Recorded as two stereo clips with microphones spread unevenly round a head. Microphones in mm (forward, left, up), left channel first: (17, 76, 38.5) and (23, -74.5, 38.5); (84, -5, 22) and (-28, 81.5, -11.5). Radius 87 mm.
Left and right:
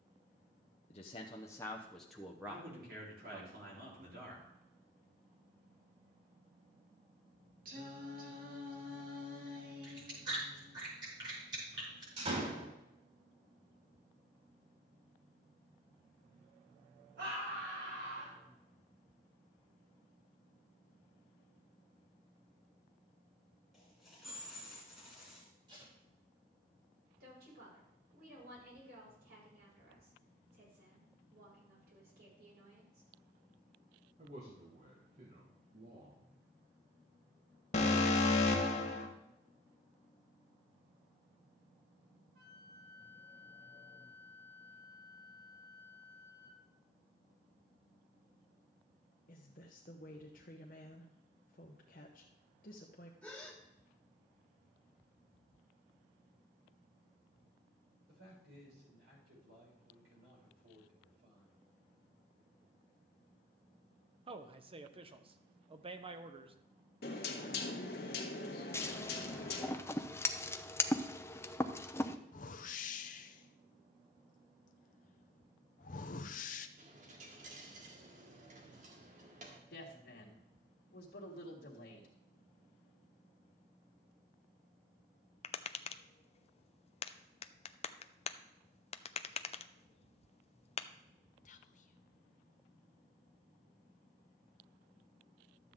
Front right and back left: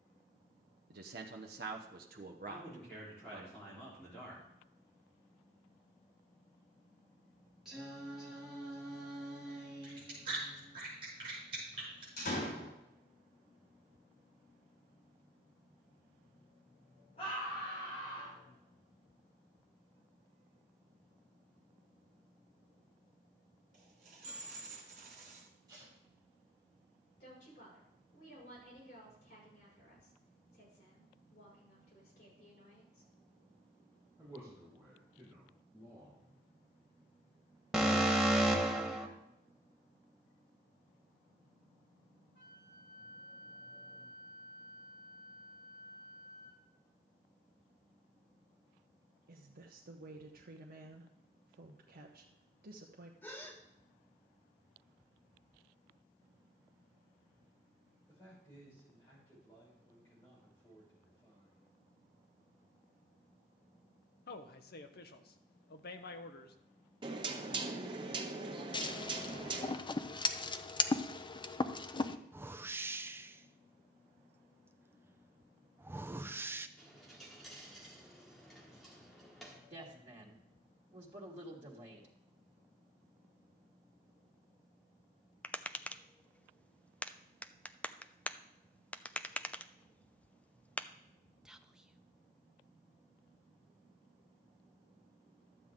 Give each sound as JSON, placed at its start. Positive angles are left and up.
{"t": 0.9, "sound": "a man speaking", "azimuth_deg": 145, "distance_m": 0.8}
{"t": 2.5, "sound": "a man speaking", "azimuth_deg": -120, "distance_m": 3.5}
{"t": 7.7, "sound": "singing", "azimuth_deg": -125, "distance_m": 1.9}
{"t": 9.8, "sound": "chewing", "azimuth_deg": -150, "distance_m": 5.0}
{"t": 12.2, "sound": "a door slam", "azimuth_deg": -45, "distance_m": 5.0}
{"t": 17.2, "sound": "a scream", "azimuth_deg": -95, "distance_m": 3.0}
{"t": 23.7, "sound": "a dropped coin", "azimuth_deg": -175, "distance_m": 2.0}
{"t": 25.7, "sound": "tape being pulled", "azimuth_deg": -150, "distance_m": 4.0}
{"t": 27.2, "sound": "a woman speaking", "azimuth_deg": -70, "distance_m": 6.0}
{"t": 34.2, "sound": "a man speaking", "azimuth_deg": -135, "distance_m": 1.8}
{"t": 37.7, "sound": "an alarm", "azimuth_deg": 50, "distance_m": 1.6}
{"t": 42.4, "sound": "a flute", "azimuth_deg": -65, "distance_m": 1.5}
{"t": 49.3, "sound": "a woman speaking", "azimuth_deg": 130, "distance_m": 1.0}
{"t": 53.2, "sound": "a gasp", "azimuth_deg": 15, "distance_m": 1.6}
{"t": 58.1, "sound": "a man speaking", "azimuth_deg": -105, "distance_m": 6.5}
{"t": 64.3, "sound": "a man speaking", "azimuth_deg": -35, "distance_m": 1.0}
{"t": 67.0, "sound": "knocking", "azimuth_deg": 85, "distance_m": 1.3}
{"t": 68.7, "sound": "scissors", "azimuth_deg": 20, "distance_m": 0.6}
{"t": 72.3, "sound": "a whoosh", "azimuth_deg": 65, "distance_m": 0.6}
{"t": 76.8, "sound": "a dropped coin", "azimuth_deg": -110, "distance_m": 1.4}
{"t": 79.7, "sound": "a woman speaking", "azimuth_deg": 95, "distance_m": 1.7}
{"t": 85.4, "sound": "tapping", "azimuth_deg": 50, "distance_m": 0.6}
{"t": 91.5, "sound": "whispering", "azimuth_deg": 55, "distance_m": 0.9}